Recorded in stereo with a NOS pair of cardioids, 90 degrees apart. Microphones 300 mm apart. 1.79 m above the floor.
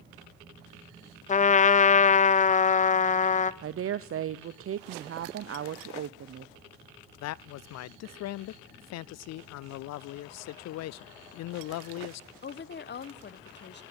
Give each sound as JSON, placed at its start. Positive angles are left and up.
{"t": 1.3, "sound": "a trumpet", "azimuth_deg": 25, "distance_m": 0.9}
{"t": 3.6, "sound": "a woman speaking", "azimuth_deg": -55, "distance_m": 0.9}
{"t": 7.2, "sound": "a man speaking", "azimuth_deg": 65, "distance_m": 0.5}
{"t": 12.4, "sound": "a woman speaking", "azimuth_deg": 40, "distance_m": 1.6}